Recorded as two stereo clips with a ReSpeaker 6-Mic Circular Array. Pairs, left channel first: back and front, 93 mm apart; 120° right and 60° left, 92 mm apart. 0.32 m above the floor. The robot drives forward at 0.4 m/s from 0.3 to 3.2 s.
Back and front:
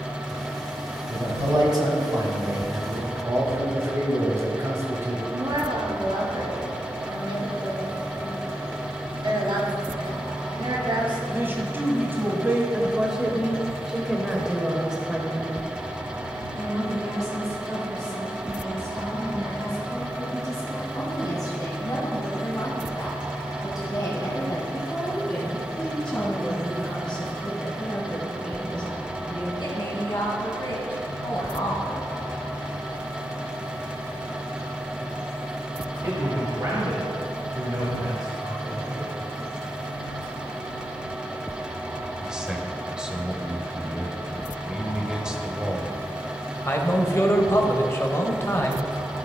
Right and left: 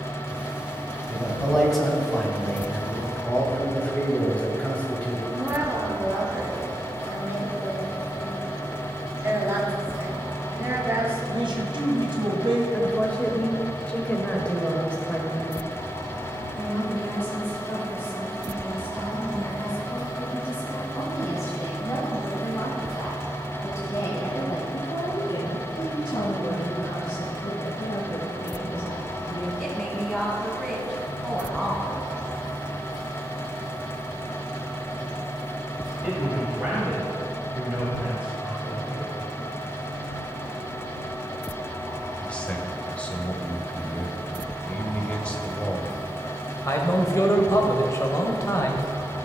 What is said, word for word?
The lights on finally, all from the three words that constitute. And she do need to obey, unfortunately, she cannot do all this part of it. And one of the nurses focused on the last time and her husband couldn't discuss only yesterday. No one would have thought of that. But today, everybody, what are you doing? You told me what you want to say. It made me off the bridge. Oh, long. It would be grounded with no offense. Somewhat leaning against the wall. I've known Fyodor Pavlovich a long time.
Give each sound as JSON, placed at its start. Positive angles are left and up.
{"t": 1.1, "sound": "a man speaking", "azimuth_deg": -30, "distance_m": 2.0}
{"t": 5.3, "sound": "a woman speaking", "azimuth_deg": 0, "distance_m": 2.5}
{"t": 11.3, "sound": "a man speaking", "azimuth_deg": 65, "distance_m": 1.6}
{"t": 12.7, "sound": "a woman speaking", "azimuth_deg": -70, "distance_m": 1.1}
{"t": 16.5, "sound": "a woman speaking", "azimuth_deg": -55, "distance_m": 3.5}
{"t": 20.9, "sound": "a woman speaking", "azimuth_deg": -160, "distance_m": 1.6}
{"t": 24.7, "sound": "a woman speaking", "azimuth_deg": -100, "distance_m": 2.5}
{"t": 29.6, "sound": "a woman speaking", "azimuth_deg": 150, "distance_m": 3.0}
{"t": 36.0, "sound": "a man speaking", "azimuth_deg": -10, "distance_m": 1.8}
{"t": 42.2, "sound": "a man speaking", "azimuth_deg": -70, "distance_m": 1.1}
{"t": 46.6, "sound": "a man speaking", "azimuth_deg": -145, "distance_m": 1.2}